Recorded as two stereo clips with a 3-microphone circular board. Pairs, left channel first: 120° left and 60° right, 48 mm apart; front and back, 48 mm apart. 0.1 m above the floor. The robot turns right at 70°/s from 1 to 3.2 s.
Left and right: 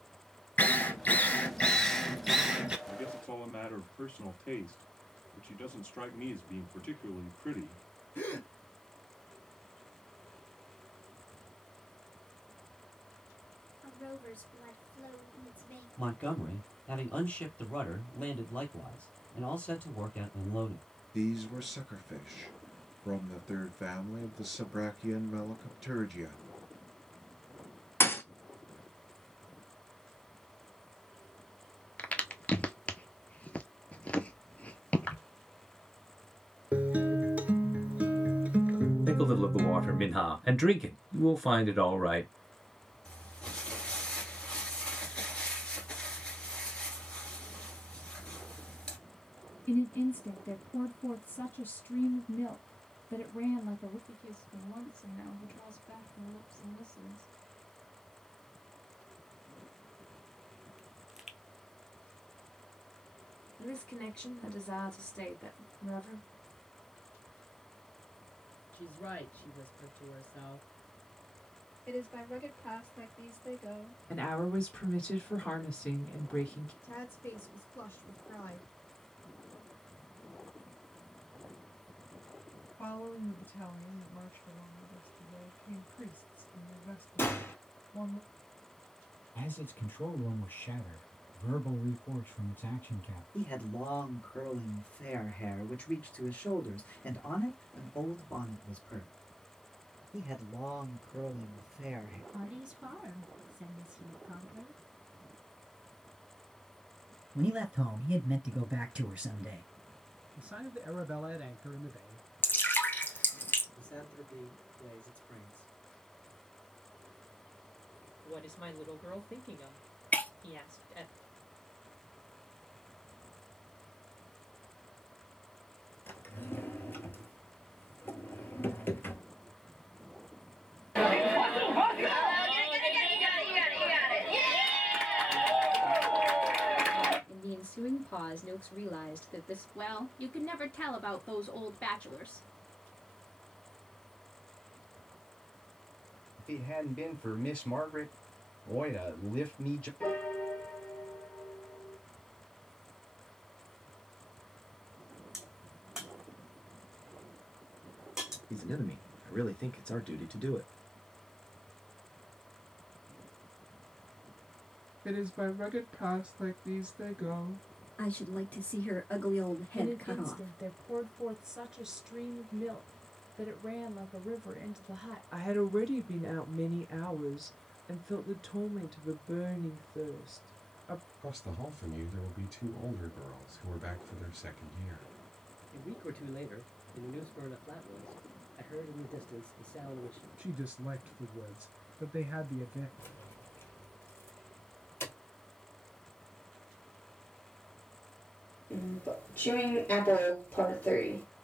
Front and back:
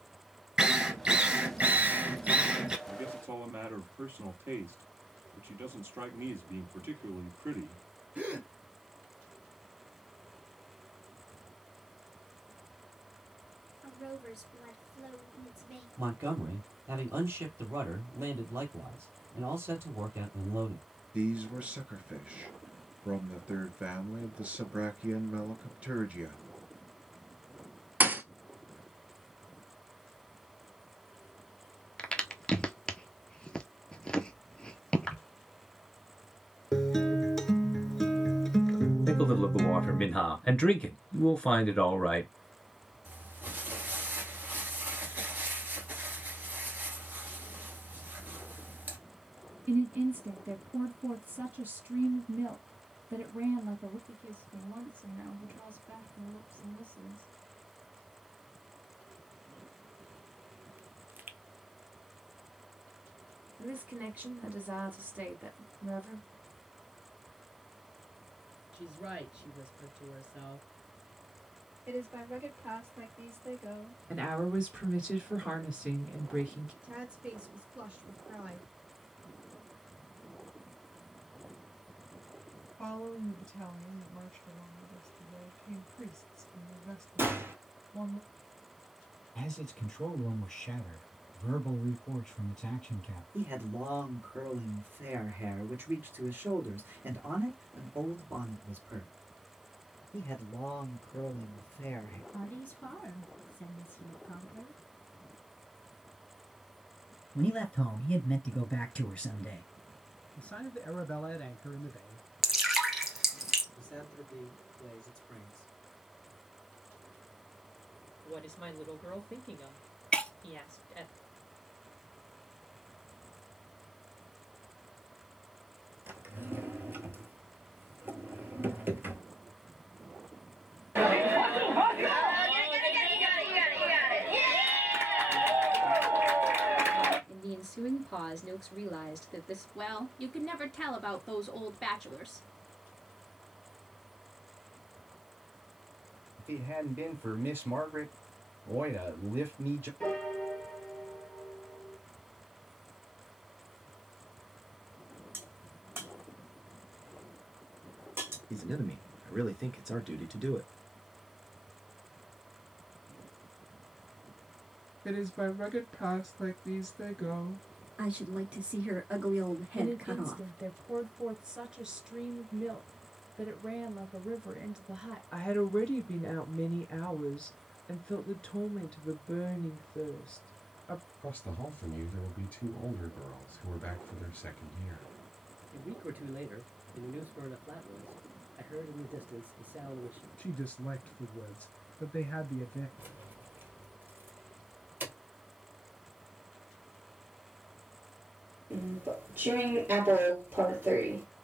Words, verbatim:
I guess it's all a matter of personal taste, but she doesn't strike me as being particularly pretty. A rover's blood flowed in its veins. Montgomery, having unshipped the rudder, landed likewise, and all set to work at unloading. These were suckerfish, from the third family of the Sabrachian Melicoptergia. Take a little of the water, Minha, and drink it. You will find it all right. In an instant there poured forth such a stream of milk that it ran like a wicked kiss from once and now he draws back her lips and listens. In this connection, I desire to state that, Reverend. She's right, she whispered to herself. It is by rugged paths like these they go. An hour was permitted for harnessing and breaking. Tad's face was flushed with pride. Following the battalion that marched along with us today came priests in their vestments. One... As its control room was shattered, verbal reports from its action captain. He had long, curling, fair hair which reached to his shoulders, and on it an old bonnet was perched. He had long, curling, fair hair. Parties far, said Monsieur Conklin. When he left home, he had meant to go back to her someday. The sign of the Arabella at anchor in the bay. After the blaze it springs. What is my little girl thinking of? He asked Ed. In the ensuing pause, Noakes realized that this... Well, you could never tell about those old bachelors. If it hadn't been for Miss Margaret, boy, to lift me... Jo- He's an enemy. I really think it's our duty to do it. It is by rugged paths like these they go. I should like to see her ugly old head In cut an instant, off. There poured forth such a stream of milk that it ran like a river into the hut. I had already been out many hours and felt the torment of a burning thirst. Across the hall from you, there will be two older girls who are back for their second year. A week or two later, in the Newsburn at Flatwoods, I heard in the distance a sound which... She disliked the woods, but they had the effect. Chewing Apple, Part thirty.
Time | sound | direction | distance
0.6 | a drill | 115° left | 1.0 m
2.9 | a man speaking | 160° left | 1.6 m
8.2 | a gasp | 125° left | 1.6 m
13.8 | a woman speaking | 100° left | 1.9 m
16.0 | a man speaking | straight behind | 2 m
21.1 | a man speaking | 150° right | 1.3 m
28.0 | a thud | 145° left | 0.7 m
32.0 | a crack | 65° left | 0.6 m
36.7 | a guitar | 80° right | 0.5 m
39.1 | a man speaking | 25° left | 1.3 m
43.0 | crumpling | 175° right | 1.9 m
49.7 | a woman speaking | 150° left | 2 m
54.1 | a woman speaking | straight behind | 1.9 m
60.8 | a pop | 140° right | 0.7 m
63.6 | a woman speaking | straight behind | 2.0 m
68.7 | a woman speaking | 120° left | 1.9 m
71.9 | a woman speaking | 175° right | 2.5 m
74.1 | a woman speaking | 140° left | 1.5 m
76.8 | a woman speaking | 120° left | 1.6 m
82.8 | a woman speaking | 75° left | 2.5 m
87.2 | a gunshot | 155° left | 1.2 m
89.3 | a man speaking | 80° left | 2.5 m
93.3 | a man speaking | 170° left | 2 m
100.1 | a man speaking | 10° left | 2 m
102.3 | a woman speaking | 10° right | 1.3 m
107.3 | a man speaking | 35° right | 1.1 m
110.4 | a man speaking | 25° right | 1.3 m
112.4 | dripping | 95° left | 1.0 m
113.8 | a man speaking | 75° left | 2.0 m
118.2 | a woman speaking | 60° left | 1.9 m
120.1 | breaking glass | 65° left | 0.7 m
126.1 | a drawer | 150° left | 0.7 m
130.9 | a shout | 160° right | 1.6 m
137.3 | a woman speaking | 85° left | 1.6 m
139.8 | a woman speaking | 85° left | 1.5 m
146.4 | a man speaking | 175° right | 2.5 m
150.0 | a piano | 60° left | 1.0 m
155.3 | a crack | 140° right | 1.3 m
158.5 | a man speaking | 105° left | 1.4 m
165.1 | a woman speaking | 90° right | 1.4 m
168.0 | a woman speaking | 140° left | 1.6 m
169.8 | a woman speaking | 125° right | 1.1 m
175.3 | a woman speaking | 30° left | 1.1 m
181.2 | a man speaking | 35° left | 2 m
185.7 | a man speaking | 170° left | 1.3 m
190.4 | a man speaking | 30° right | 1.2 m
193.0 | keys jangling | 145° left | 1.5 m
198.7 | chewing | 160° left | 1.6 m